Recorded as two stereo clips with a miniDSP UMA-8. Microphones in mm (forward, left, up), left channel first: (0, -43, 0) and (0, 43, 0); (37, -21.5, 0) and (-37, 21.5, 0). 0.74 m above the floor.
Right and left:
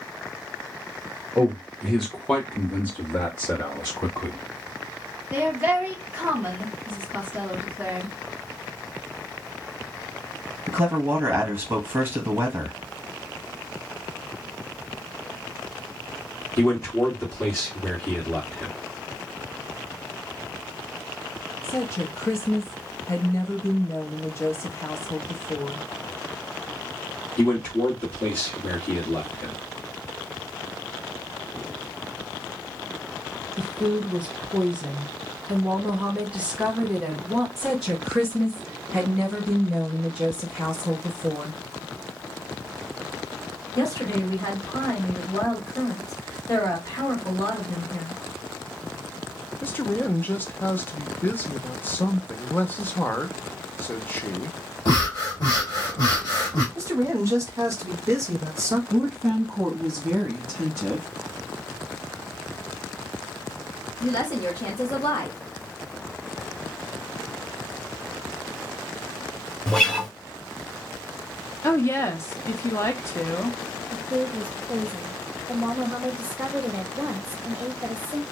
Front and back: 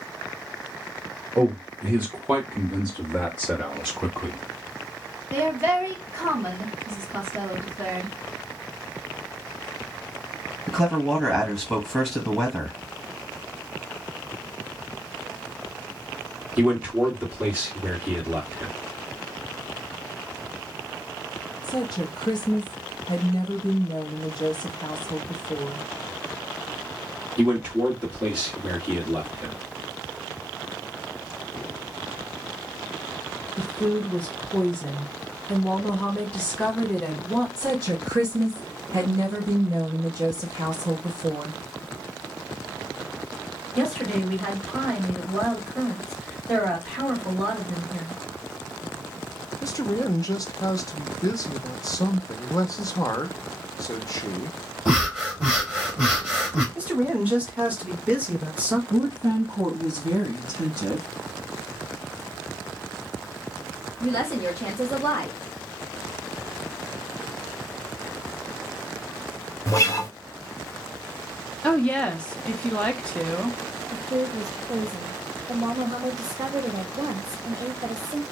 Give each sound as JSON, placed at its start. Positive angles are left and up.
{"t": 1.4, "sound": "a man speaking", "azimuth_deg": 125, "distance_m": 0.9}
{"t": 5.3, "sound": "a woman speaking", "azimuth_deg": 135, "distance_m": 1.1}
{"t": 10.7, "sound": "a man speaking", "azimuth_deg": 55, "distance_m": 1.1}
{"t": 16.6, "sound": "a man speaking", "azimuth_deg": -145, "distance_m": 1.6}
{"t": 21.6, "sound": "a woman speaking", "azimuth_deg": -45, "distance_m": 0.8}
{"t": 27.4, "sound": "a man speaking", "azimuth_deg": -145, "distance_m": 1.3}
{"t": 33.6, "sound": "a woman speaking", "azimuth_deg": 30, "distance_m": 1.0}
{"t": 37.6, "sound": "a woman speaking", "azimuth_deg": 175, "distance_m": 1.6}
{"t": 43.8, "sound": "a woman speaking", "azimuth_deg": -125, "distance_m": 1.8}
{"t": 49.6, "sound": "a man speaking", "azimuth_deg": -35, "distance_m": 0.5}
{"t": 54.9, "sound": "breathing", "azimuth_deg": -130, "distance_m": 1.5}
{"t": 56.8, "sound": "a man speaking", "azimuth_deg": 90, "distance_m": 0.9}
{"t": 58.9, "sound": "a woman speaking", "azimuth_deg": 150, "distance_m": 0.9}
{"t": 64.0, "sound": "a woman speaking", "azimuth_deg": -85, "distance_m": 1.0}
{"t": 69.7, "sound": "a guitar", "azimuth_deg": -15, "distance_m": 0.5}
{"t": 71.6, "sound": "a woman speaking", "azimuth_deg": -95, "distance_m": 0.6}
{"t": 73.9, "sound": "a woman speaking", "azimuth_deg": 150, "distance_m": 0.7}